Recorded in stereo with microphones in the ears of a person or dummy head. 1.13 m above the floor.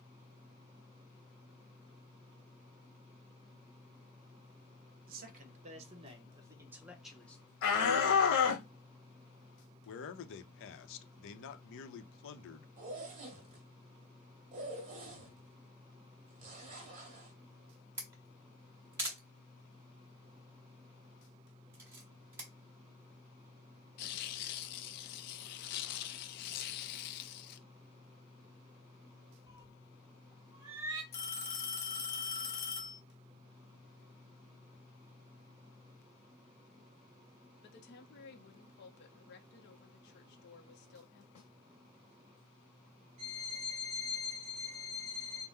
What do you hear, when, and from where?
5.1 s a man speaking: 50° right (ahead or behind), 1.3 m; by 7.4 s 10° left (ahead or behind), 1.1 m
7.6 s a shout: 75° left (ahead or behind), 1.0 m
9.8 s a man speaking: 70° left (ahead or behind), 0.8 m
12.8 s a zipper: 35° right (ahead or behind), 1.6 m
18.0 s a camera shutter: 15° right (ahead or behind), 1.5 m
24.0 s tearing paper: 55° left (ahead or behind), 0.5 m
29.5 s a cat meowing: 20° right (ahead or behind), 1.3 m
31.1 s a phone ringing: 45° left (ahead or behind), 1.2 m
37.6 s a woman speaking: 50° left (ahead or behind), 0.8 m
41.4 s a snare drum: 35° left (ahead or behind), 1.7 m
43.2 s a violin: 40° right (ahead or behind), 0.8 m